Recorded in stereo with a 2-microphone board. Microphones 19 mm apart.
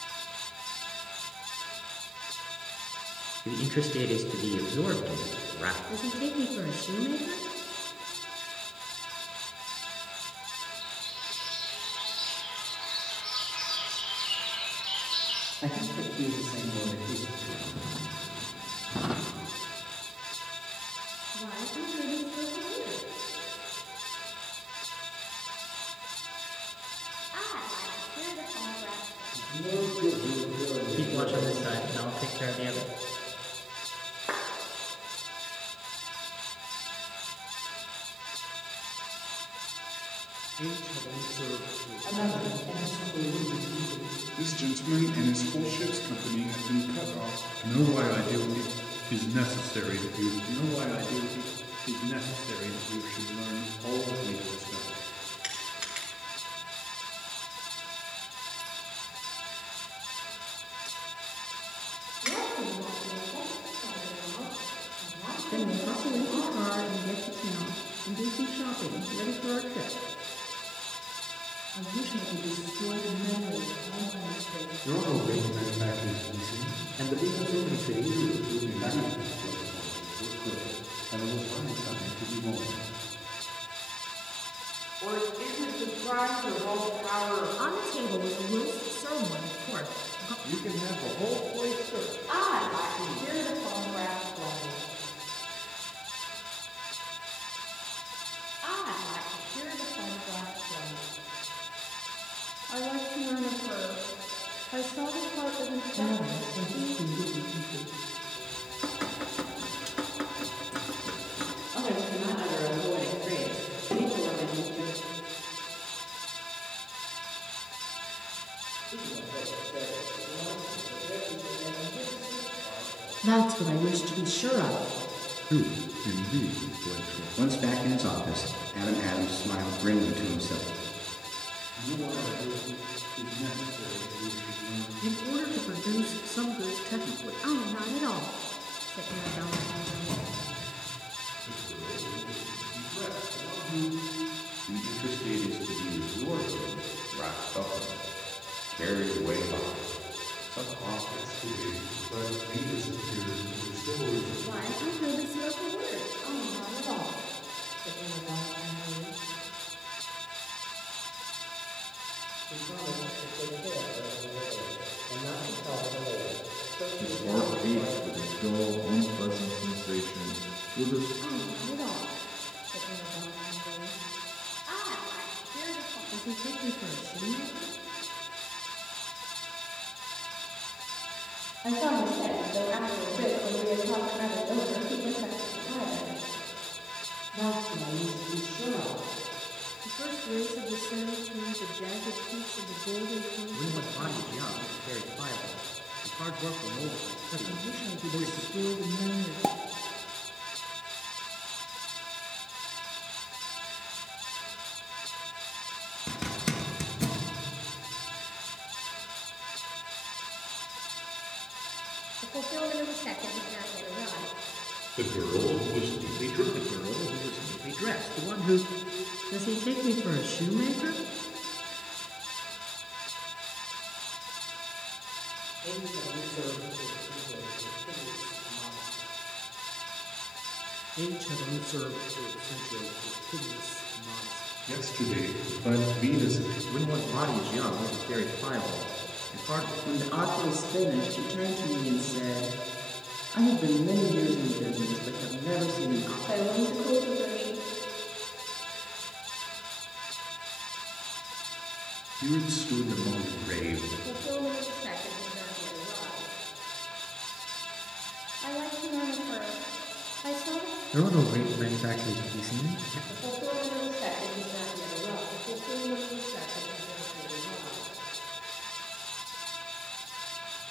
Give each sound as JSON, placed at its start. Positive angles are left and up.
{"t": 3.5, "sound": "a man speaking", "side_deg": 15, "distance_m": 1.2}
{"t": 5.9, "sound": "a woman speaking", "side_deg": 15, "distance_m": 1.1}
{"t": 10.8, "sound": "a bird", "side_deg": 65, "distance_m": 3.5}
{"t": 15.6, "sound": "a man speaking", "side_deg": -65, "distance_m": 3.5}
{"t": 17.4, "sound": "a drawer", "side_deg": -40, "distance_m": 1.3}
{"t": 21.3, "sound": "a woman speaking", "side_deg": -35, "distance_m": 2.0}
{"t": 27.3, "sound": "a woman speaking", "side_deg": 45, "distance_m": 3.5}
{"t": 29.3, "sound": "a man speaking", "side_deg": 70, "distance_m": 5.0}
{"t": 31.0, "sound": "a man speaking", "side_deg": 20, "distance_m": 1.2}
{"t": 34.2, "sound": "a clap", "side_deg": -60, "distance_m": 2.5}
{"t": 40.6, "sound": "a man speaking", "side_deg": 40, "distance_m": 1.6}
{"t": 42.0, "sound": "a woman speaking", "side_deg": -20, "distance_m": 4.5}
{"t": 44.4, "sound": "a man speaking", "side_deg": 25, "distance_m": 2.5}
{"t": 47.6, "sound": "a man speaking", "side_deg": -35, "distance_m": 1.3}
{"t": 50.4, "sound": "a man speaking", "side_deg": 20, "distance_m": 1.8}
{"t": 55.4, "sound": "crushing", "side_deg": -60, "distance_m": 5.0}
{"t": 62.2, "sound": "a woman speaking", "side_deg": -60, "distance_m": 5.0}
{"t": 65.5, "sound": "a woman speaking", "side_deg": 35, "distance_m": 1.3}
{"t": 71.7, "sound": "a woman speaking", "side_deg": -25, "distance_m": 1.6}
{"t": 74.8, "sound": "a man speaking", "side_deg": -30, "distance_m": 2.5}
{"t": 78.1, "sound": "a man speaking", "side_deg": 25, "distance_m": 4.0}
{"t": 85.0, "sound": "a woman speaking", "side_deg": 50, "distance_m": 4.5}
{"t": 87.6, "sound": "a woman speaking", "side_deg": 0, "distance_m": 1.4}
{"t": 90.4, "sound": "a man speaking", "side_deg": 0, "distance_m": 2.5}
{"t": 92.3, "sound": "a woman speaking", "side_deg": -70, "distance_m": 5.0}
{"t": 98.6, "sound": "a woman speaking", "side_deg": 20, "distance_m": 2.5}
{"t": 102.7, "sound": "a woman speaking", "side_deg": 40, "distance_m": 3.0}
{"t": 105.9, "sound": "a woman speaking", "side_deg": -55, "distance_m": 2.0}
{"t": 108.4, "sound": "dripping", "side_deg": -25, "distance_m": 0.8}
{"t": 111.7, "sound": "a woman speaking", "side_deg": -45, "distance_m": 2.5}
{"t": 113.9, "sound": "a snare drum", "side_deg": -15, "distance_m": 3.0}
{"t": 118.9, "sound": "a man speaking", "side_deg": -75, "distance_m": 5.5}
{"t": 123.2, "sound": "a woman speaking", "side_deg": -5, "distance_m": 1.5}
{"t": 125.5, "sound": "a man speaking", "side_deg": -5, "distance_m": 1.2}
{"t": 127.4, "sound": "a man speaking", "side_deg": 35, "distance_m": 1.9}
{"t": 131.7, "sound": "a man speaking", "side_deg": 20, "distance_m": 3.5}
{"t": 135.0, "sound": "a man speaking", "side_deg": 20, "distance_m": 1.6}
{"t": 137.4, "sound": "a woman speaking", "side_deg": 15, "distance_m": 1.1}
{"t": 139.1, "sound": "a zipper", "side_deg": 35, "distance_m": 5.0}
{"t": 141.5, "sound": "a man speaking", "side_deg": 10, "distance_m": 4.5}
{"t": 144.7, "sound": "a man speaking", "side_deg": 25, "distance_m": 3.0}
{"t": 151.1, "sound": "a man speaking", "side_deg": 5, "distance_m": 6.0}
{"t": 154.4, "sound": "a woman speaking", "side_deg": -20, "distance_m": 2.5}
{"t": 156.2, "sound": "a woman speaking", "side_deg": 45, "distance_m": 4.5}
{"t": 162.5, "sound": "a man speaking", "side_deg": -55, "distance_m": 3.0}
{"t": 167.0, "sound": "a man speaking", "side_deg": 20, "distance_m": 1.5}
{"t": 171.2, "sound": "a woman speaking", "side_deg": -55, "distance_m": 2.5}
{"t": 174.7, "sound": "a woman speaking", "side_deg": 50, "distance_m": 3.0}
{"t": 176.1, "sound": "a woman speaking", "side_deg": 20, "distance_m": 1.7}
{"t": 181.6, "sound": "a woman speaking", "side_deg": -60, "distance_m": 5.0}
{"t": 187.3, "sound": "a woman speaking", "side_deg": 60, "distance_m": 4.5}
{"t": 189.8, "sound": "a woman speaking", "side_deg": -30, "distance_m": 1.6}
{"t": 193.5, "sound": "a man speaking", "side_deg": 30, "distance_m": 1.3}
{"t": 197.4, "sound": "a woman speaking", "side_deg": 0, "distance_m": 1.3}
{"t": 199.4, "sound": "a pop", "side_deg": 5, "distance_m": 0.5}
{"t": 206.1, "sound": "a zipper", "side_deg": 20, "distance_m": 1.9}
{"t": 212.2, "sound": "a woman speaking", "side_deg": 45, "distance_m": 2.0}
{"t": 215.0, "sound": "a man speaking", "side_deg": -55, "distance_m": 3.0}
{"t": 216.5, "sound": "a man speaking", "side_deg": 30, "distance_m": 1.6}
{"t": 219.3, "sound": "a woman speaking", "side_deg": 20, "distance_m": 1.1}
{"t": 225.6, "sound": "a man speaking", "side_deg": 45, "distance_m": 4.0}
{"t": 231.0, "sound": "a man speaking", "side_deg": -20, "distance_m": 1.2}
{"t": 234.7, "sound": "a man speaking", "side_deg": 35, "distance_m": 2.0}
{"t": 236.7, "sound": "a man speaking", "side_deg": -20, "distance_m": 1.5}
{"t": 239.8, "sound": "a woman speaking", "side_deg": 30, "distance_m": 1.9}
{"t": 246.3, "sound": "a woman speaking", "side_deg": 55, "distance_m": 4.5}
{"t": 252.2, "sound": "a man speaking", "side_deg": -35, "distance_m": 2.0}
{"t": 253.9, "sound": "a woman speaking", "side_deg": 40, "distance_m": 2.0}
{"t": 258.4, "sound": "a woman speaking", "side_deg": -15, "distance_m": 2.0}
{"t": 260.9, "sound": "a man speaking", "side_deg": 30, "distance_m": 1.2}
{"t": 263.1, "sound": "a woman speaking", "side_deg": 70, "distance_m": 4.5}
{"t": 265.3, "sound": "a woman speaking", "side_deg": 60, "distance_m": 2.5}